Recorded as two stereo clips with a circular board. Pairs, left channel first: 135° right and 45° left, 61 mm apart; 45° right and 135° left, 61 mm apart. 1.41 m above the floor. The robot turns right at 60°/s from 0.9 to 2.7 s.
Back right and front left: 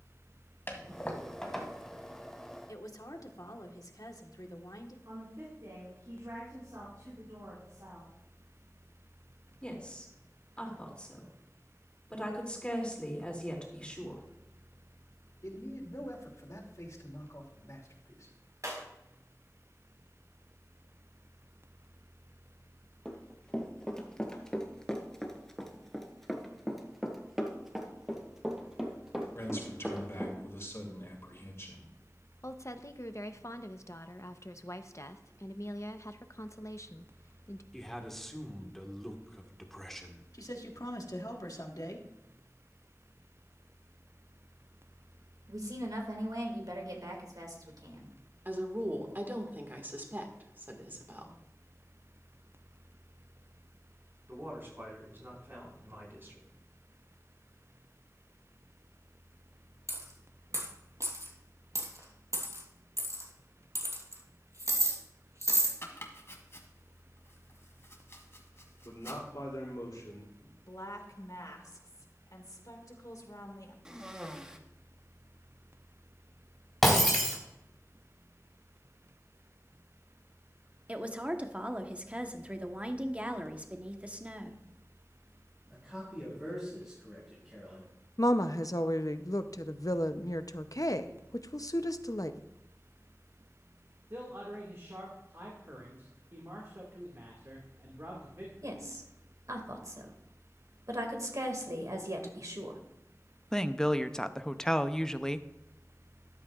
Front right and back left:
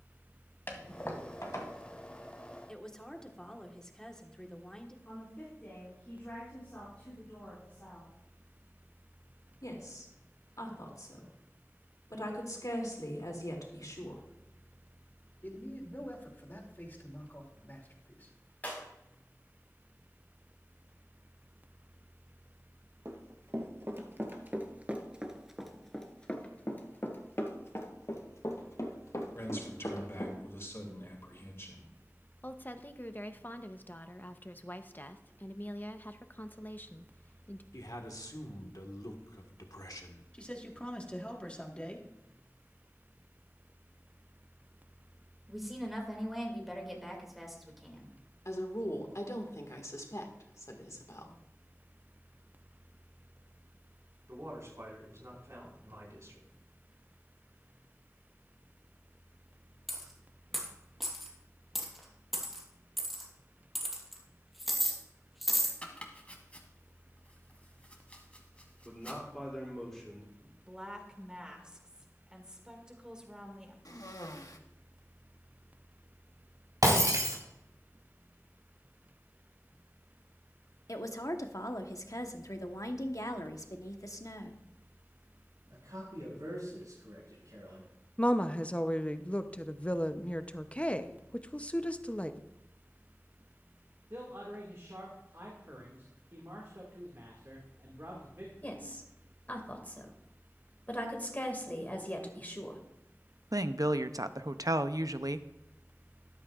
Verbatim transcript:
It was hard to follow his cousin through the winding. On the fifth day, he dragged himself to the door of the cell. Yes, I thought so. But I could scarcely as yet be sure. It needed no effort for that face to knock off the masterpiece. Ransford turned back with a sudden apprehension. Old Sedley grew very fond of his daughter after his wife's death, and Amelia had her consolation. And he had assumed a look of depression. She says you promised to help her someday. We've seen enough anyway, and we'd better get back as fast as we can. As a rule, I don't think I suspect, said Isabel. The water spider is not found in my district. But not by their motion. Black masks and spectacles round the... It was hard to follow his cousin through the winding galleries beneath the snow. A copy of verses, corrected Caroline. Mama has already looked at a villa near Torquay, which will suit us delightfully. Still uttering his sharp, high purrings, he marched up to his master and rubbed Vic. Yes, I thought so. But I could scarcely as yet be sure. Playing billiards at the hotel, usually.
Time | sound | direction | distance
0.7 | a toilet flushing | 90° right | 2 m
2.7 | a woman speaking | 125° right | 1.4 m
5.0 | a woman speaking | 20° left | 5 m
9.6 | a woman speaking | 60° right | 2.5 m
15.4 | a man speaking | 100° right | 2.5 m
18.6 | breaking glass | 15° left | 4 m
23.1 | running footsteps | 150° left | 2.5 m
29.3 | a man speaking | 90° right | 2.5 m
32.4 | a woman speaking | 100° right | 0.8 m
37.7 | a man speaking | 50° right | 1.6 m
40.3 | a man speaking | 115° right | 1.5 m
45.5 | a woman speaking | 45° left | 2.5 m
48.5 | a woman speaking | 10° right | 1.9 m
54.3 | a man speaking | 100° left | 5 m
59.9 | a dropped coin | 45° left | 2.5 m
65.8 | chopping | 105° right | 1.9 m
68.8 | a man speaking | 125° right | 3 m
70.7 | a woman speaking | 150° right | 2 m
73.8 | a cough | 30° right | 1.5 m
76.8 | breaking glass | 140° left | 3.5 m
80.9 | a woman speaking | 20° right | 1.1 m
85.7 | a man speaking | 130° left | 6.5 m
88.2 | a woman speaking | 115° right | 0.7 m
94.1 | a man speaking | 90° left | 2 m
98.6 | a woman speaking | 15° left | 2 m
103.5 | a woman speaking | 145° left | 0.6 m